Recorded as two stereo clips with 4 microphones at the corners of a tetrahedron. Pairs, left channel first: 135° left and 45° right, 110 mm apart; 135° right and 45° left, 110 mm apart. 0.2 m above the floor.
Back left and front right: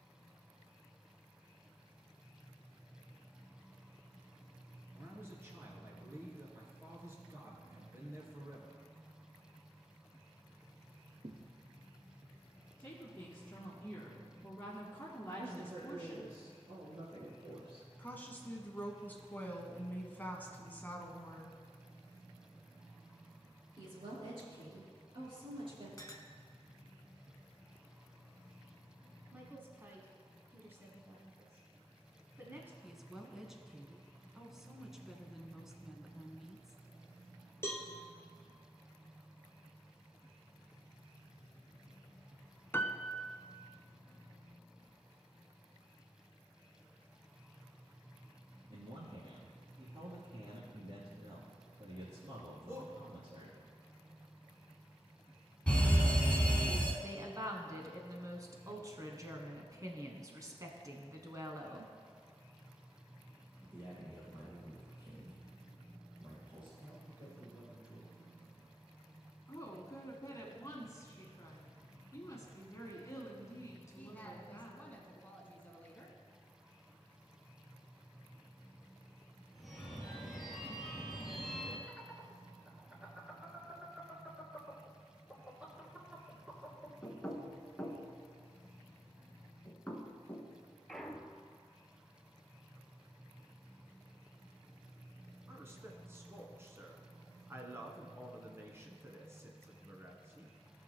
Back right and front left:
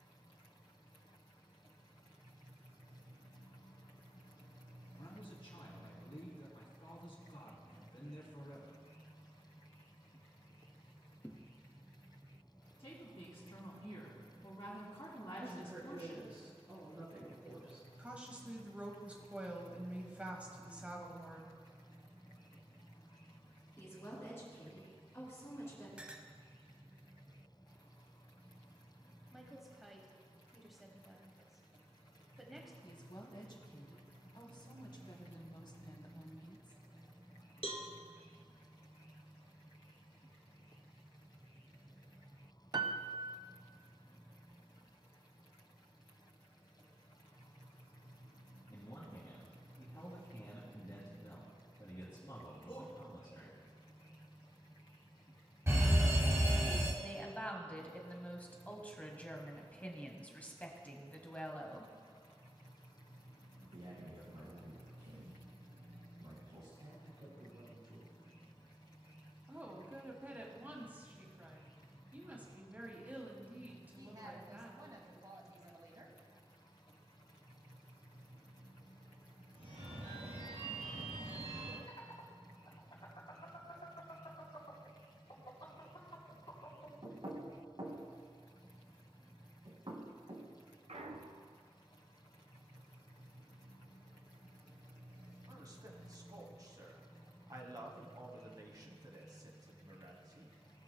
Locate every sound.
5.0 s a man speaking: 105° right, 2.5 m
11.2 s a thud: 55° right, 0.7 m
12.8 s a woman speaking: 165° right, 2.0 m
15.4 s a woman speaking: 25° right, 2.5 m
18.0 s a woman speaking: 100° left, 1.1 m
23.8 s a woman speaking: 70° right, 3.5 m
26.0 s a clink: 120° left, 0.7 m
29.3 s a woman speaking: 40° right, 1.2 m
32.8 s a woman speaking: 130° right, 1.3 m
37.6 s a cowbell: 160° right, 1.1 m
42.7 s a piano: 80° left, 0.5 m
48.7 s a man speaking: 85° right, 3.5 m
52.7 s a shout: 105° right, 2.5 m
55.7 s a fire alarm: 70° left, 2 m
57.0 s a woman speaking: 65° right, 1.1 m
63.6 s a man speaking: 25° left, 3 m
66.8 s a man speaking: 20° left, 2.5 m
69.5 s a woman speaking: 110° left, 1.3 m
74.0 s a woman speaking: 70° left, 1.4 m
79.5 s a phone ringing: 45° left, 2.5 m
81.9 s laughter: 120° right, 2.5 m
87.0 s knocking: 60° left, 1.1 m
90.9 s a clunk: 50° left, 0.6 m
95.5 s a man speaking: 10° left, 1.2 m